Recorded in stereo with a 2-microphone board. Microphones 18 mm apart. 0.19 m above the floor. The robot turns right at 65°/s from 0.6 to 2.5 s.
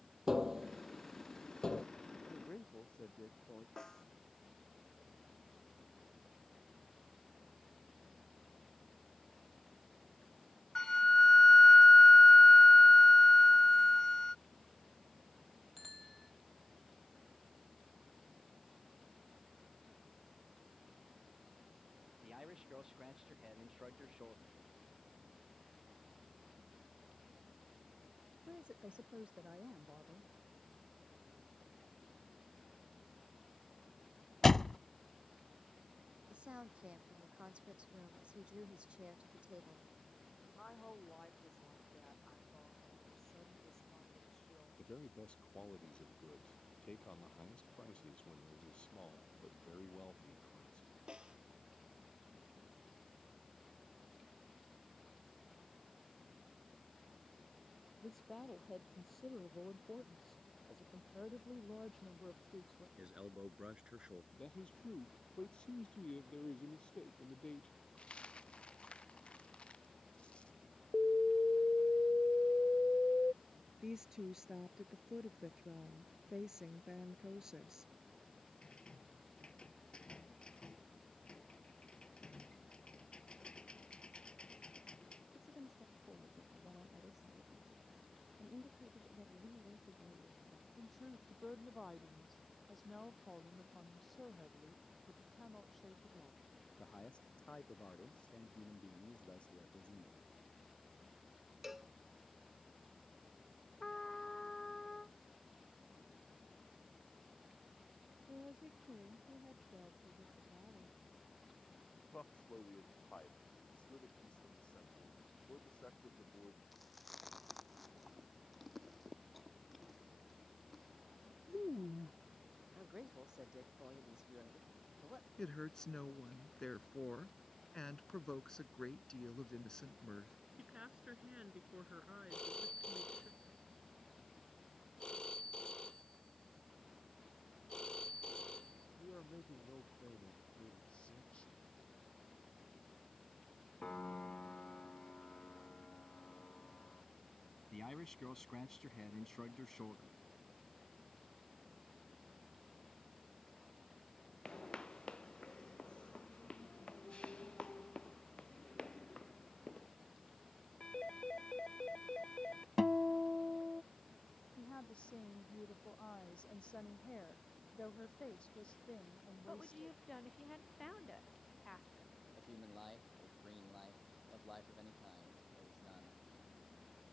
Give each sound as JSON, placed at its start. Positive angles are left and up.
{"t": 0.3, "sound": "tapping", "side_deg": -30}
{"t": 2.3, "sound": "a man speaking", "side_deg": 80}
{"t": 3.8, "sound": "a snare drum", "side_deg": 35}
{"t": 10.8, "sound": "a flute", "side_deg": 30}
{"t": 15.8, "sound": "a bicycle bell", "side_deg": 10}
{"t": 22.2, "sound": "a man speaking", "side_deg": -30}
{"t": 28.5, "sound": "a woman speaking", "side_deg": -75}
{"t": 34.4, "sound": "a door slam", "side_deg": 20}
{"t": 36.3, "sound": "a woman speaking", "side_deg": -80}
{"t": 40.5, "sound": "a woman speaking", "side_deg": 25}
{"t": 44.8, "sound": "a man speaking", "side_deg": 70}
{"t": 51.1, "sound": "a snare drum", "side_deg": -55}
{"t": 58.0, "sound": "a woman speaking", "side_deg": 10}
{"t": 63.0, "sound": "a man speaking", "side_deg": -50}
{"t": 64.3, "sound": "a man speaking", "side_deg": 55}
{"t": 68.0, "sound": "a dropped coin", "side_deg": 75}
{"t": 70.9, "sound": "an alarm", "side_deg": 60}
{"t": 73.8, "sound": "a woman speaking", "side_deg": -25}
{"t": 78.6, "sound": "a rattle", "side_deg": 65}
{"t": 85.3, "sound": "a woman speaking", "side_deg": -15}
{"t": 90.8, "sound": "a woman speaking", "side_deg": 5}
{"t": 96.8, "sound": "a man speaking", "side_deg": 75}
{"t": 101.6, "sound": "a cowbell", "side_deg": -20}
{"t": 103.8, "sound": "a trumpet", "side_deg": 25}
{"t": 108.3, "sound": "a woman speaking", "side_deg": -45}
{"t": 112.0, "sound": "a man speaking", "side_deg": 75}
{"t": 116.7, "sound": "chewing", "side_deg": 5}
{"t": 122.8, "sound": "a man speaking", "side_deg": -35}
{"t": 125.4, "sound": "a woman speaking", "side_deg": 35}
{"t": 130.6, "sound": "a woman speaking", "side_deg": -55}
{"t": 132.3, "sound": "a phone ringing", "side_deg": 60}
{"t": 139.0, "sound": "a man speaking", "side_deg": 80}
{"t": 143.8, "sound": "a piano", "side_deg": 70}
{"t": 147.7, "sound": "a man speaking", "side_deg": 20}
{"t": 154.4, "sound": "footsteps", "side_deg": 50}
{"t": 160.8, "sound": "a phone ringing", "side_deg": 65}
{"t": 162.8, "sound": "a guitar", "side_deg": -15}
{"t": 164.6, "sound": "a woman speaking", "side_deg": 75}
{"t": 169.5, "sound": "a woman speaking", "side_deg": 10}
{"t": 172.4, "sound": "a man speaking", "side_deg": 0}